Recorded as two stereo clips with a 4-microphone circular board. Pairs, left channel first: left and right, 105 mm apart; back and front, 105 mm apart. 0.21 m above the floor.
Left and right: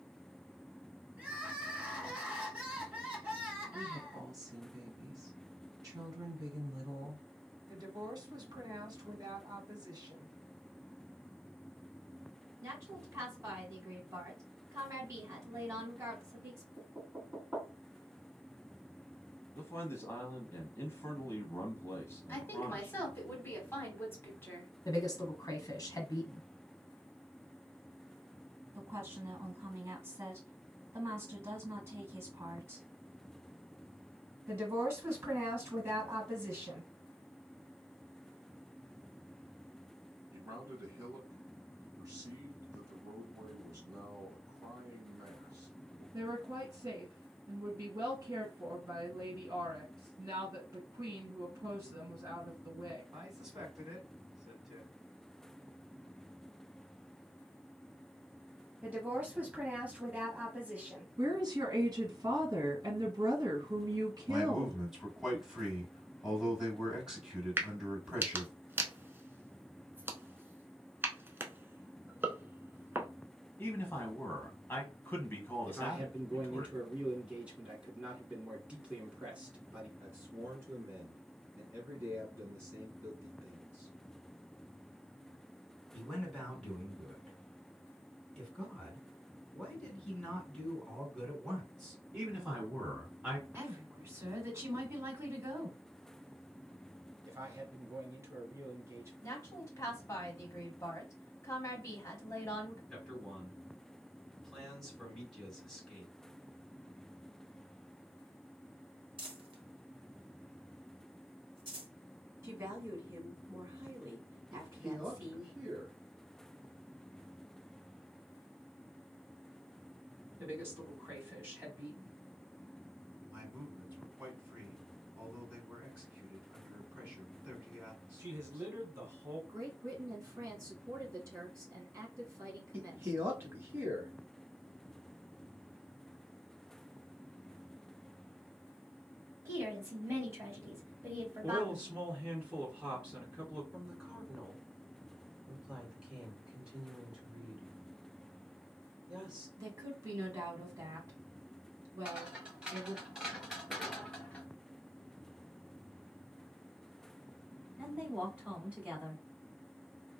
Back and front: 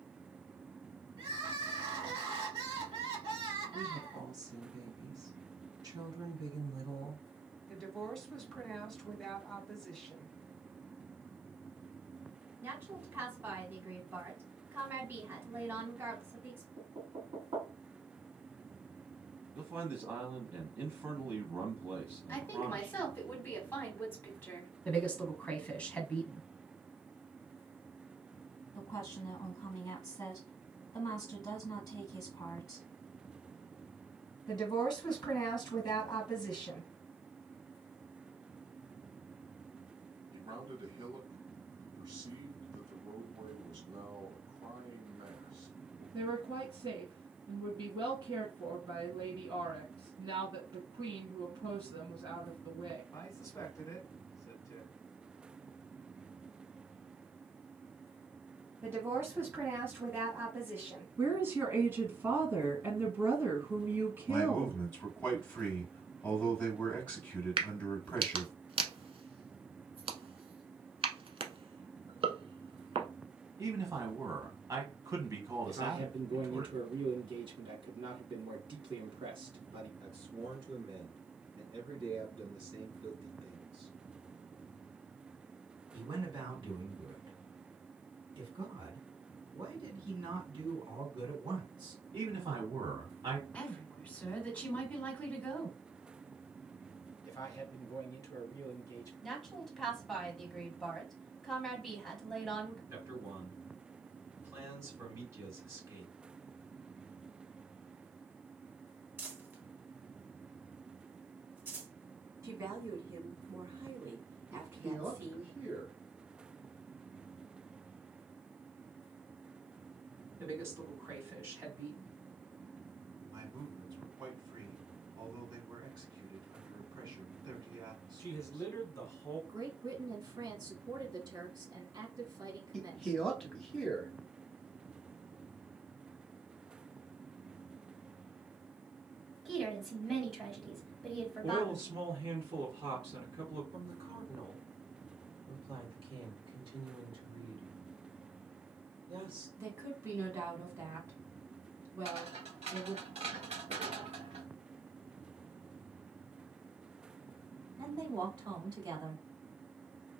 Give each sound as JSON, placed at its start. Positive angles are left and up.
{"t": 1.2, "sound": "crying", "azimuth_deg": -15, "distance_m": 2.0}
{"t": 3.7, "sound": "a woman speaking", "azimuth_deg": -40, "distance_m": 2.0}
{"t": 7.7, "sound": "a woman speaking", "azimuth_deg": -95, "distance_m": 1.2}
{"t": 12.6, "sound": "a woman speaking", "azimuth_deg": -50, "distance_m": 1.5}
{"t": 16.8, "sound": "knocking", "azimuth_deg": -10, "distance_m": 1.1}
{"t": 19.6, "sound": "a man speaking", "azimuth_deg": 50, "distance_m": 1.3}
{"t": 22.3, "sound": "a woman speaking", "azimuth_deg": 130, "distance_m": 1.1}
{"t": 24.9, "sound": "a woman speaking", "azimuth_deg": 110, "distance_m": 1.2}
{"t": 28.8, "sound": "a woman speaking", "azimuth_deg": -140, "distance_m": 1.6}
{"t": 34.5, "sound": "a woman speaking", "azimuth_deg": -145, "distance_m": 1.5}
{"t": 40.3, "sound": "a man speaking", "azimuth_deg": -25, "distance_m": 2.0}
{"t": 46.1, "sound": "a woman speaking", "azimuth_deg": -40, "distance_m": 2.0}
{"t": 53.1, "sound": "a man speaking", "azimuth_deg": -170, "distance_m": 1.5}
{"t": 58.8, "sound": "a woman speaking", "azimuth_deg": -35, "distance_m": 1.0}
{"t": 61.2, "sound": "a woman speaking", "azimuth_deg": -60, "distance_m": 1.6}
{"t": 64.3, "sound": "a man speaking", "azimuth_deg": -160, "distance_m": 1.6}
{"t": 67.6, "sound": "a crack", "azimuth_deg": -20, "distance_m": 0.6}
{"t": 73.6, "sound": "a man speaking", "azimuth_deg": 35, "distance_m": 1.2}
{"t": 75.7, "sound": "a man speaking", "azimuth_deg": -15, "distance_m": 1.7}
{"t": 80.0, "sound": "a man speaking", "azimuth_deg": -30, "distance_m": 2.0}
{"t": 85.9, "sound": "a man speaking", "azimuth_deg": 5, "distance_m": 2.5}
{"t": 92.1, "sound": "a man speaking", "azimuth_deg": -5, "distance_m": 1.9}
{"t": 93.5, "sound": "a woman speaking", "azimuth_deg": -120, "distance_m": 1.7}
{"t": 97.2, "sound": "a man speaking", "azimuth_deg": -140, "distance_m": 1.4}
{"t": 99.2, "sound": "a woman speaking", "azimuth_deg": 95, "distance_m": 1.2}
{"t": 102.9, "sound": "a man speaking", "azimuth_deg": 5, "distance_m": 1.8}
{"t": 109.2, "sound": "crumpling", "azimuth_deg": -70, "distance_m": 1.0}
{"t": 112.4, "sound": "a woman speaking", "azimuth_deg": -45, "distance_m": 2.0}
{"t": 114.5, "sound": "a man speaking", "azimuth_deg": -15, "distance_m": 1.0}
{"t": 120.4, "sound": "a woman speaking", "azimuth_deg": -40, "distance_m": 1.8}
{"t": 123.3, "sound": "a man speaking", "azimuth_deg": -25, "distance_m": 2.5}
{"t": 128.2, "sound": "a man speaking", "azimuth_deg": -135, "distance_m": 1.3}
{"t": 129.5, "sound": "a woman speaking", "azimuth_deg": -35, "distance_m": 2.0}
{"t": 132.7, "sound": "a man speaking", "azimuth_deg": -100, "distance_m": 1.0}
{"t": 139.4, "sound": "a woman speaking", "azimuth_deg": -90, "distance_m": 1.3}
{"t": 141.4, "sound": "a man speaking", "azimuth_deg": -15, "distance_m": 2.0}
{"t": 143.7, "sound": "a woman speaking", "azimuth_deg": -10, "distance_m": 2.5}
{"t": 149.6, "sound": "a woman speaking", "azimuth_deg": -50, "distance_m": 1.5}
{"t": 152.1, "sound": "footsteps", "azimuth_deg": -10, "distance_m": 2.0}
{"t": 157.8, "sound": "a woman speaking", "azimuth_deg": -20, "distance_m": 2.0}